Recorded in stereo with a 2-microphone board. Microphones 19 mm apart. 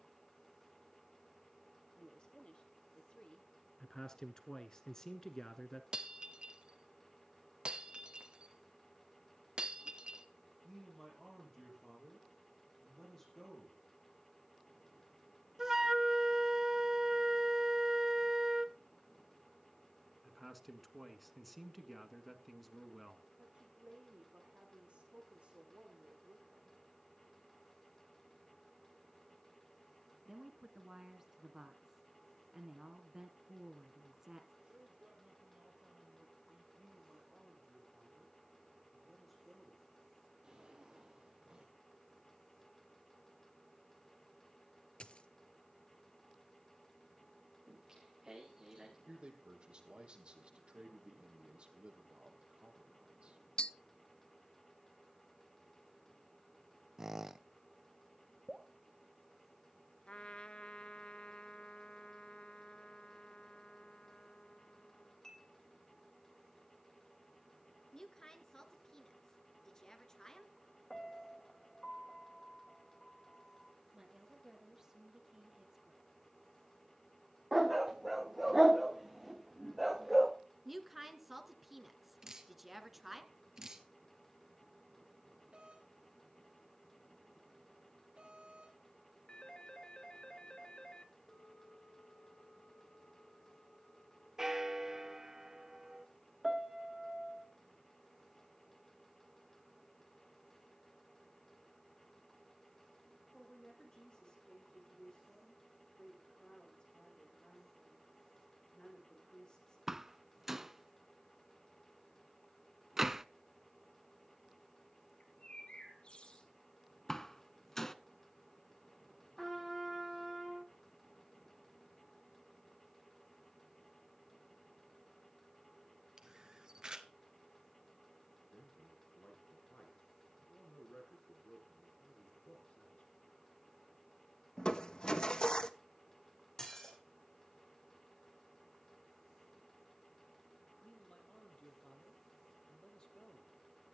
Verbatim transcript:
When it was finished, the three... I passed him twice. They seemed to gather that... Heal my arm, dear father, and let us go. I passed him twice, and seemed to gather that things were well. But he blamed me for having spoken so warmly of Wilhelm. Then we put the wires to the box, and they all bent forward and sat. There's got nothing else on but heal my arm, dear father, and let us go. Here they purchased licenses to trade with the Indians who live about the copper mines. New kind salted peanuts. Did you ever try them? My elder brother soon became expert. New kind salted peanuts. Did you ever try them? For whenever Jesus came to Jerusalem, great crowds gathered around him. None of the priests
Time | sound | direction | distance
2.0 | a woman speaking | 55° left (ahead or behind) | 2.5 m
3.8 | a man speaking | 30° left (ahead or behind) | 1.4 m
5.9 | breaking glass | 55° right (ahead or behind) | 1.5 m
10.6 | a man speaking | 15° left (ahead or behind) | 6.5 m
15.6 | a flute | 25° right (ahead or behind) | 0.5 m
20.2 | a man speaking | centre (ahead or behind) | 1.5 m
23.4 | a woman speaking | 80° right | 7 m
30.2 | a woman speaking | 30° right (ahead or behind) | 1.7 m
34.6 | a man speaking | 50° right (ahead or behind) | 6.5 m
36.7 | a man speaking | centre (ahead or behind) | 8.5 m
40.4 | a drawer | 45° right (ahead or behind) | 6.5 m
45.0 | a dropped coin | 65° left (ahead or behind) | 0.9 m
47.7 | singing | 30° right (ahead or behind) | 10 m
49.1 | a man speaking | 70° right (ahead or behind) | 4.5 m
53.6 | tapping | 65° left (ahead or behind) | 0.5 m
57.0 | a squeak | 20° right (ahead or behind) | 0.5 m
58.5 | dripping | 5° right (ahead or behind) | 1.1 m
60.1 | a trumpet | 55° left (ahead or behind) | 0.7 m
65.2 | dishes clattering | 20° left (ahead or behind) | 3.5 m
67.9 | a woman speaking | 30° left (ahead or behind) | 2.5 m
70.9 | a piano | 20° left (ahead or behind) | 2.5 m
73.9 | a woman speaking | 30° right (ahead or behind) | 4 m
77.5 | a dog barking | 5° right (ahead or behind) | 2.5 m
80.7 | a woman speaking | 10° right (ahead or behind) | 2 m
82.2 | dripping | 30° right (ahead or behind) | 2.5 m
85.5 | a doorbell | 70° right (ahead or behind) | 4.5 m
89.3 | a phone ringing | 50° left (ahead or behind) | 1.7 m
91.3 | a bell | 40° left (ahead or behind) | 2.5 m
94.4 | a bell | 25° right (ahead or behind) | 0.8 m
96.4 | a piano | 15° right (ahead or behind) | 1.5 m
103.3 | a woman speaking | 40° left (ahead or behind) | 9 m
109.9 | a door slam | 25° right (ahead or behind) | 0.8 m
115.2 | a bird | 65° left (ahead or behind) | 4.5 m
117.1 | a door slam | 20° left (ahead or behind) | 0.9 m
119.4 | a trumpet | 15° left (ahead or behind) | 7.5 m
126.2 | a camera shutter | 45° right (ahead or behind) | 1.5 m
128.5 | a man speaking | 70° left (ahead or behind) | 5.5 m
134.6 | crushing | 50° left (ahead or behind) | 1.1 m
136.6 | dishes clattering | 25° left (ahead or behind) | 4.5 m
140.8 | a man speaking | 50° left (ahead or behind) | 3.5 m